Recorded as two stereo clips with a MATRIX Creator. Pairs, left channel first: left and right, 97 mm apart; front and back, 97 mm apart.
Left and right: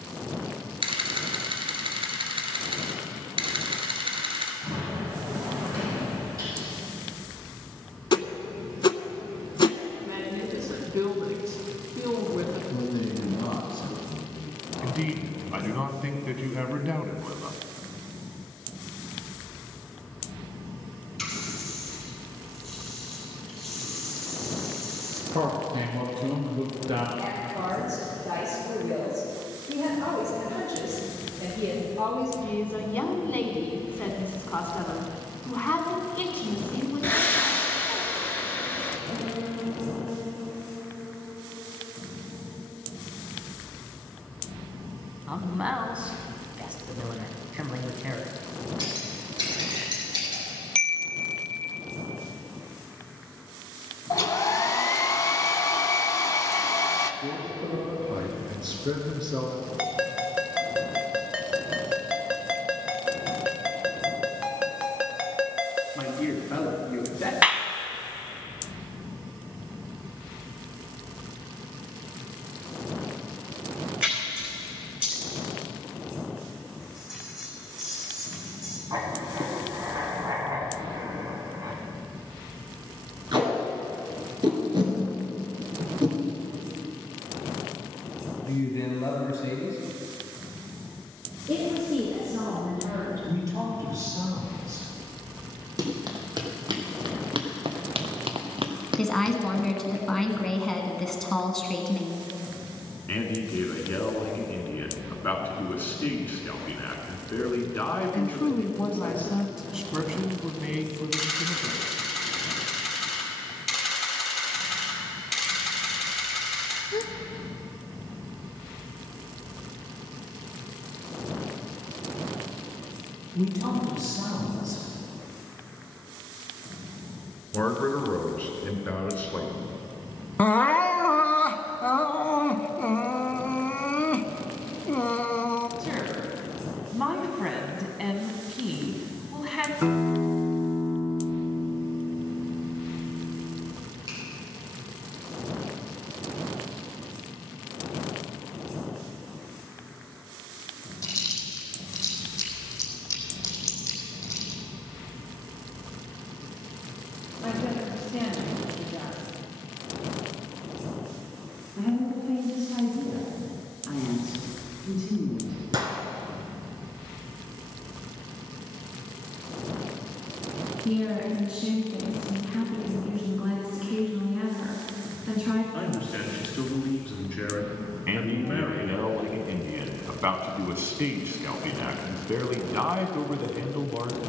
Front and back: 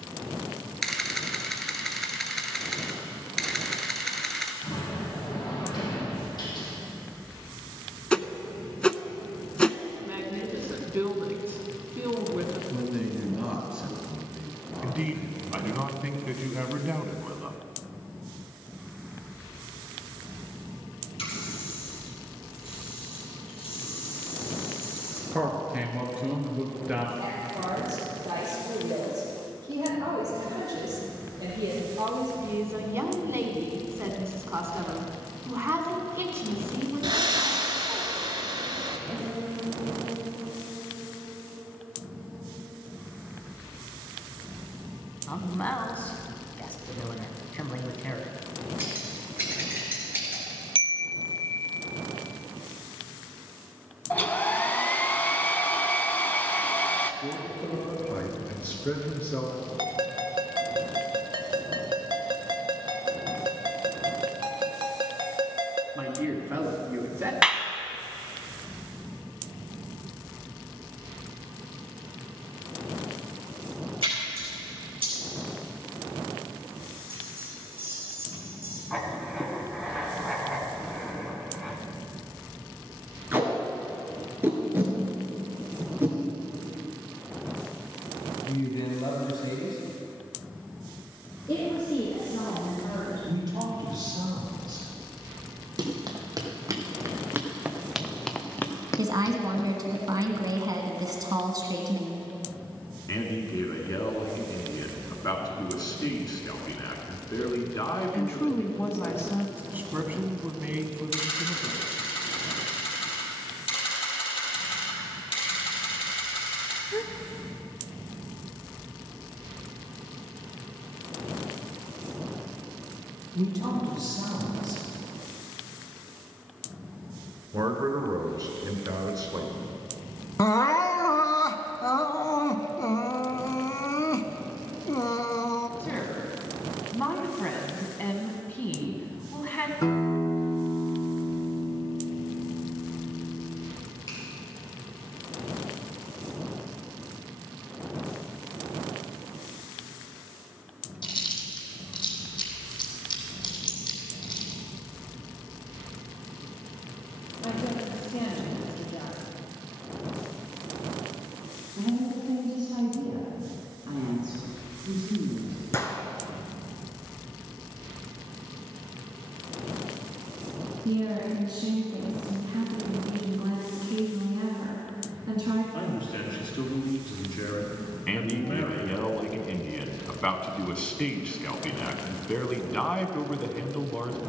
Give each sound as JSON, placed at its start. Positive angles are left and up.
{"t": 0.8, "sound": "a camera shutter", "azimuth_deg": -85, "distance_m": 1.4}
{"t": 4.6, "sound": "a sliding door", "azimuth_deg": -40, "distance_m": 4.5}
{"t": 8.1, "sound": "a whoosh", "azimuth_deg": 75, "distance_m": 0.5}
{"t": 10.0, "sound": "a woman speaking", "azimuth_deg": -125, "distance_m": 1.7}
{"t": 12.7, "sound": "a man speaking", "azimuth_deg": 100, "distance_m": 1.5}
{"t": 14.8, "sound": "a man speaking", "azimuth_deg": -140, "distance_m": 1.0}
{"t": 21.2, "sound": "a running tap", "azimuth_deg": 0, "distance_m": 3.0}
{"t": 25.3, "sound": "a man speaking", "azimuth_deg": -105, "distance_m": 2.5}
{"t": 27.2, "sound": "a woman speaking", "azimuth_deg": -135, "distance_m": 5.0}
{"t": 32.4, "sound": "a woman speaking", "azimuth_deg": 145, "distance_m": 1.6}
{"t": 37.0, "sound": "breathing", "azimuth_deg": 155, "distance_m": 1.2}
{"t": 39.1, "sound": "a piano", "azimuth_deg": -155, "distance_m": 5.5}
{"t": 45.3, "sound": "a man speaking", "azimuth_deg": -40, "distance_m": 1.0}
{"t": 48.8, "sound": "scissors", "azimuth_deg": -115, "distance_m": 3.0}
{"t": 50.8, "sound": "a chime", "azimuth_deg": 170, "distance_m": 1.3}
{"t": 54.1, "sound": "a hair dryer", "azimuth_deg": 60, "distance_m": 0.6}
{"t": 57.2, "sound": "a man speaking", "azimuth_deg": -70, "distance_m": 3.0}
{"t": 59.8, "sound": "a ringtone", "azimuth_deg": -165, "distance_m": 0.8}
{"t": 66.0, "sound": "a man speaking", "azimuth_deg": 150, "distance_m": 1.4}
{"t": 67.4, "sound": "a clap", "azimuth_deg": -125, "distance_m": 0.9}
{"t": 74.0, "sound": "a splash", "azimuth_deg": -165, "distance_m": 5.5}
{"t": 76.8, "sound": "a bell", "azimuth_deg": -175, "distance_m": 4.0}
{"t": 78.9, "sound": "writing", "azimuth_deg": -90, "distance_m": 1.6}
{"t": 83.3, "sound": "tape being pulled", "azimuth_deg": -115, "distance_m": 2.5}
{"t": 88.5, "sound": "a man speaking", "azimuth_deg": 35, "distance_m": 3.0}
{"t": 91.5, "sound": "a woman speaking", "azimuth_deg": -40, "distance_m": 3.0}
{"t": 93.2, "sound": "a man speaking", "azimuth_deg": -140, "distance_m": 5.0}
{"t": 95.8, "sound": "running footsteps", "azimuth_deg": -135, "distance_m": 3.0}
{"t": 99.0, "sound": "a woman speaking", "azimuth_deg": 175, "distance_m": 1.4}
{"t": 103.1, "sound": "a man speaking", "azimuth_deg": 30, "distance_m": 2.0}
{"t": 108.1, "sound": "a woman speaking", "azimuth_deg": 35, "distance_m": 1.4}
{"t": 109.6, "sound": "a man speaking", "azimuth_deg": -160, "distance_m": 1.0}
{"t": 111.1, "sound": "a camera shutter", "azimuth_deg": 0, "distance_m": 4.5}
{"t": 116.9, "sound": "a gasp", "azimuth_deg": 60, "distance_m": 0.6}
{"t": 123.3, "sound": "a man speaking", "azimuth_deg": -135, "distance_m": 5.0}
{"t": 127.5, "sound": "a man speaking", "azimuth_deg": 155, "distance_m": 1.7}
{"t": 130.4, "sound": "crying", "azimuth_deg": 30, "distance_m": 0.6}
{"t": 135.8, "sound": "a woman speaking", "azimuth_deg": -15, "distance_m": 1.5}
{"t": 139.8, "sound": "a guitar", "azimuth_deg": -30, "distance_m": 1.7}
{"t": 144.1, "sound": "a finger snap", "azimuth_deg": -50, "distance_m": 4.0}
{"t": 151.0, "sound": "chewing", "azimuth_deg": 35, "distance_m": 1.8}
{"t": 157.4, "sound": "a woman speaking", "azimuth_deg": 0, "distance_m": 4.0}
{"t": 161.8, "sound": "a woman speaking", "azimuth_deg": -170, "distance_m": 2.5}
{"t": 165.7, "sound": "a gunshot", "azimuth_deg": -55, "distance_m": 1.1}
{"t": 170.8, "sound": "a woman speaking", "azimuth_deg": -165, "distance_m": 2.0}
{"t": 175.7, "sound": "a man speaking", "azimuth_deg": 20, "distance_m": 2.5}
{"t": 178.1, "sound": "a man speaking", "azimuth_deg": -65, "distance_m": 1.2}